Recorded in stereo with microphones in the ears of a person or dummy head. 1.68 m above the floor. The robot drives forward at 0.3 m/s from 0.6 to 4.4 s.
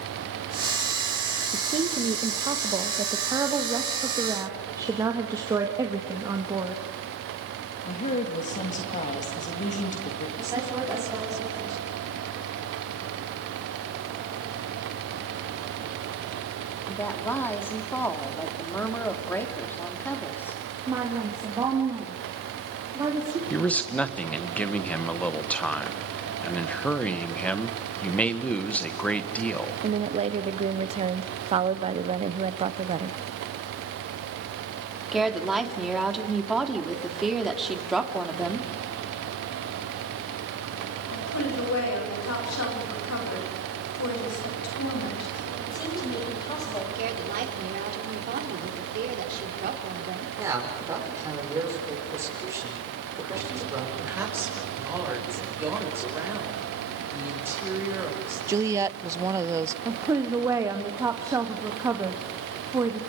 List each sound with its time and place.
1.5 s a woman speaking: 30° right (ahead or behind), 1.2 m; by 6.8 s 15° right (ahead or behind), 1.9 m
7.8 s a woman speaking: 35° left (ahead or behind), 3 m
10.4 s a woman speaking: 20° right (ahead or behind), 5 m
16.9 s a woman speaking: 10° left (ahead or behind), 3 m
20.9 s a woman speaking: 25° right (ahead or behind), 3 m
23.5 s a man speaking: 5° left (ahead or behind), 1.3 m
29.8 s a woman speaking: 30° right (ahead or behind), 1.0 m
35.1 s a woman speaking: centre (ahead or behind), 3.5 m
41.1 s a woman speaking: 80° left, 8.5 m
45.6 s a woman speaking: 25° left (ahead or behind), 8.5 m
47.0 s a woman speaking: 50° right (ahead or behind), 5 m
50.4 s a man speaking: 20° right (ahead or behind), 6.5 m
54.0 s a woman speaking: 10° right (ahead or behind), 6.5 m
58.5 s a woman speaking: 15° right (ahead or behind), 0.6 m
59.9 s a woman speaking: 20° right (ahead or behind), 1.3 m